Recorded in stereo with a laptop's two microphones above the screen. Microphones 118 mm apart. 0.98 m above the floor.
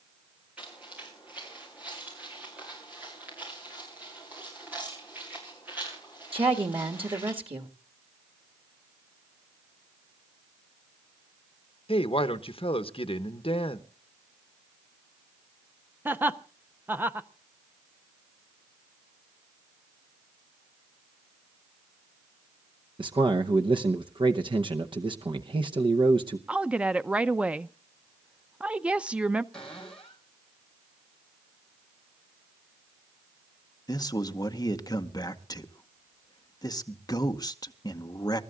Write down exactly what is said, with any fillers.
Shaggy Man to the rescue. Hey, why don't you fellows get in and dance? The squire, who had listened with great attention up to this point, hastily rose to... I'll get at it right away. I guess you remember... This was what he had come back to. This ghost in wreck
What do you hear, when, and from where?
0.6 s footsteps: 10° right (ahead or behind), 4.5 m; by 7.3 s 15° right (ahead or behind), 8.5 m
6.3 s a woman speaking: 50° right (ahead or behind), 1.8 m
11.9 s a woman speaking: 50° left (ahead or behind), 1.0 m
16.1 s laughter: 20° right (ahead or behind), 0.7 m
23.0 s a man speaking: 45° right (ahead or behind), 0.8 m
26.5 s a woman speaking: 10° right (ahead or behind), 0.5 m
29.5 s a cupboard door: 5° left (ahead or behind), 4.5 m
33.9 s a man speaking: 30° left (ahead or behind), 1.0 m